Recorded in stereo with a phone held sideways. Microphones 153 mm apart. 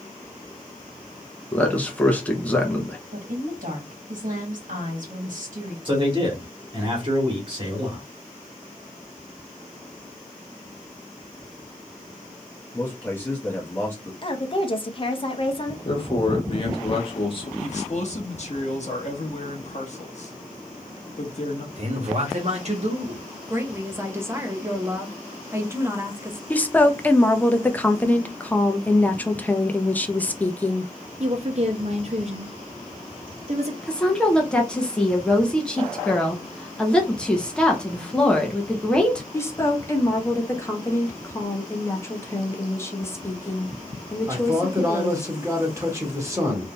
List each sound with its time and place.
1.5 s a man speaking: 10° left (ahead or behind), 0.9 m
3.1 s a woman speaking: 60° right (ahead or behind), 1.4 m
5.8 s a man speaking: 35° right (ahead or behind), 1.9 m
12.7 s a man speaking: 15° left (ahead or behind), 0.9 m
14.2 s a woman speaking: 35° left (ahead or behind), 0.7 m
15.8 s a man speaking: 40° left (ahead or behind), 1.3 m
17.6 s a man speaking: 50° left (ahead or behind), 1.4 m
21.7 s a man speaking: 50° right (ahead or behind), 1.4 m
23.5 s a woman speaking: 15° right (ahead or behind), 0.9 m
26.5 s a woman speaking: 10° left (ahead or behind), 0.5 m
31.2 s a woman speaking: 50° right (ahead or behind), 0.9 m
33.8 s a woman speaking: 5° left (ahead or behind), 0.8 m
39.3 s a woman speaking: 15° left (ahead or behind), 1.1 m
44.3 s a man speaking: 20° right (ahead or behind), 1.4 m